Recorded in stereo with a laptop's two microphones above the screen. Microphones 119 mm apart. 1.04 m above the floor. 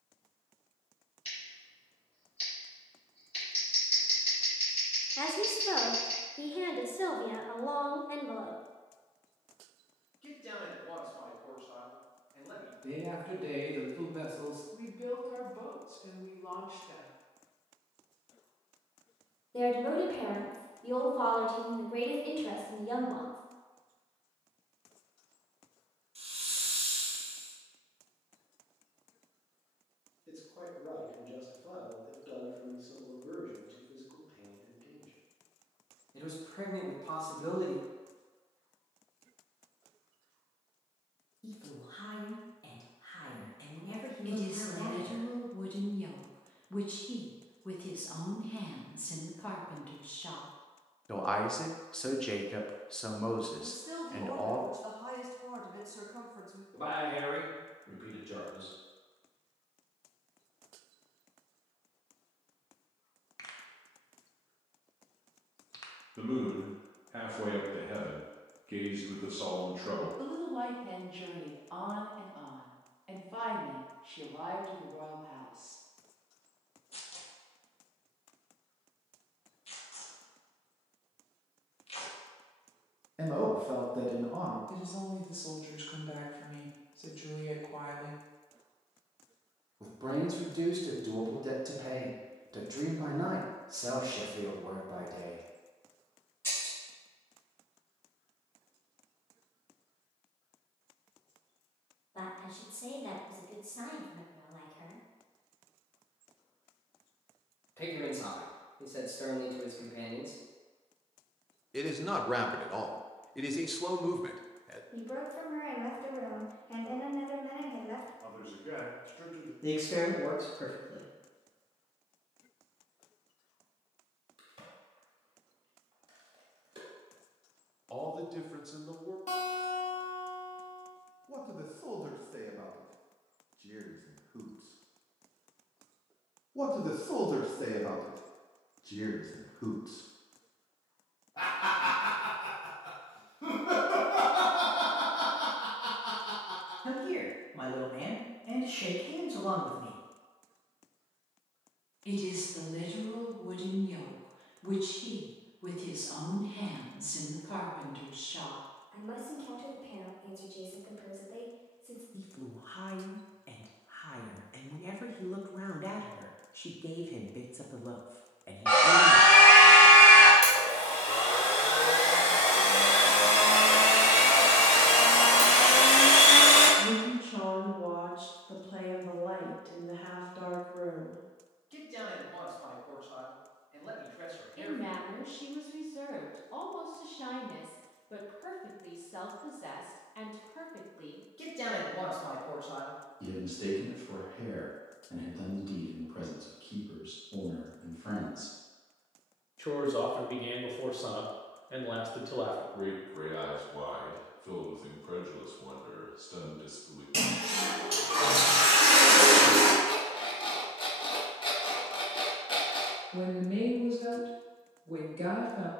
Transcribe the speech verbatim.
As he spoke, he handed Sylvia a long envelope. Get down at once, my poor child, and let me... Day after day, the little vessels, we built our boats and we launched them. Their devoted parents, the old father taking the greatest interest in the young ones. It's quite right and justifiable that died from a simple aversion to physical pain and danger. It was pregnant with possibility. He flew higher and higher, and whenever he was It is that little wooden yoke, which he, with his own hands in the carpenter's shop. So Isaac, so Jacob, so Moses, and all... the highest part of its circumference... Goodbye, Harry, repeated Jarvis. The moon, halfway up to heaven, gazed with a solemn trouble. The little white hen journeyed on and on, and finally she arrived at the royal palace. Emma felt that in awe. It is only the soldiers come back for me, said Juliet quietly. With brains reduced to doable debt to pay, to dream by night, sell Sheffield word by day. But I should say that was a good sign from a girl like her. Take her inside, he said sternly to his companions. It is not rapid at all. It is a slow movement. He broke from her and left the room, and then another man had left. Others again, strictly. The experiment works perfectly. All the difference in the world. What do the soldiers say about it? Jeers and hoots. What do the soldiers say about it? Jeers and hoots. Come here, my little man, and shake hands along with me. It is the literal wooden yoke, which he, with his own hands in the carpenter's shop. I must encounter the panel, answered Jason composedly, since he flew higher and higher, and whenever he looked round at her, she gave him bits of the loaf, and he John watched the play of the light in the half-dark room. Get down at once, my poor child, and let me dress her hair. In manner, she was reserved, almost to shyness, but perfectly self-possessed and perfectly... Get down at once, my poor child. He had mistaken it for hair, and had done the deed in the presence of keepers, owner, and friends. Chores often began before sunup, and lasted till after. Great gray eyes wide, filled with incredulous wonder, stunned disbelief. When the maid was out, when God found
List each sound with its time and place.
1.2 s scissors: 60° left (ahead or behind), 1.6 m
5.2 s a woman speaking: 20° left (ahead or behind), 0.6 m
10.2 s a man speaking: 5° left (ahead or behind), 1.6 m
12.8 s a man speaking: 10° right (ahead or behind), 0.9 m
14.7 s a woman speaking: 20° left (ahead or behind), 0.9 m
19.5 s a woman speaking: 45° left (ahead or behind), 1.3 m
26.1 s a hiss: 60° right (ahead or behind), 0.6 m
30.3 s a man speaking: 5° left (ahead or behind), 1.4 m
36.1 s a man speaking: 30° left (ahead or behind), 1.0 m
41.4 s a woman speaking: 30° left (ahead or behind), 0.9 m
44.2 s a woman speaking: 10° left (ahead or behind), 0.6 m
51.1 s a man speaking: 5° left (ahead or behind), 0.5 m
53.6 s a woman speaking: 25° right (ahead or behind), 0.8 m
56.7 s a man speaking: 65° left (ahead or behind), 2.0 m
63.4 s a pop: 30° left (ahead or behind), 0.6 m
66.2 s a man speaking: 20° right (ahead or behind), 0.6 m
70.2 s a woman speaking: 5° right (ahead or behind), 1.1 m
76.9 s tearing paper: 60° left (ahead or behind), 0.6 m
83.2 s a man speaking: 10° right (ahead or behind), 0.6 m
84.7 s a woman speaking: 55° left (ahead or behind), 1.0 m
89.8 s a man speaking: 30° right (ahead or behind), 0.8 m
96.4 s breaking glass: 20° left (ahead or behind), 1.7 m
102.1 s a woman speaking: 40° left (ahead or behind), 2.0 m
107.8 s a man speaking: 20° left (ahead or behind), 0.8 m
111.7 s a man speaking: centre (ahead or behind), 0.5 m
114.9 s a woman speaking: 20° left (ahead or behind), 0.9 m
118.2 s a man speaking: 20° left (ahead or behind), 1.0 m
119.6 s a man speaking: 25° left (ahead or behind), 0.7 m
124.4 s a crack: 45° right (ahead or behind), 1.2 m
127.9 s a man speaking: 5° right (ahead or behind), 0.8 m
129.3 s a guitar: 80° left, 0.8 m
131.3 s a man speaking: 20° right (ahead or behind), 0.5 m
136.6 s a man speaking: 30° left (ahead or behind), 0.7 m
141.4 s laughter: 40° left (ahead or behind), 0.8 m
146.8 s a man speaking: 50° left (ahead or behind), 1.4 m
152.1 s a woman speaking: 55° left (ahead or behind), 1.3 m
158.9 s a woman speaking: 65° left (ahead or behind), 2.0 m
162.1 s a woman speaking: 20° left (ahead or behind), 0.5 m
168.7 s a scream: 10° left (ahead or behind), 0.7 m
170.4 s a blender: 75° left (ahead or behind), 1.2 m
176.8 s a woman speaking: 50° left (ahead or behind), 1.2 m
181.7 s a man speaking: 75° left (ahead or behind), 2.0 m
184.6 s a woman speaking: 75° left (ahead or behind), 1.0 m
191.4 s a man speaking: 50° left (ahead or behind), 1.1 m
193.2 s a man speaking: 35° left (ahead or behind), 1.5 m
199.6 s a man speaking: 30° left (ahead or behind), 0.9 m
202.7 s a man speaking: 35° left (ahead or behind), 1.9 m
207.1 s a toilet flushing: 50° right (ahead or behind), 1.2 m
209.8 s an alarm clock: 45° left (ahead or behind), 0.8 m
213.1 s a woman speaking: 55° right (ahead or behind), 1.1 m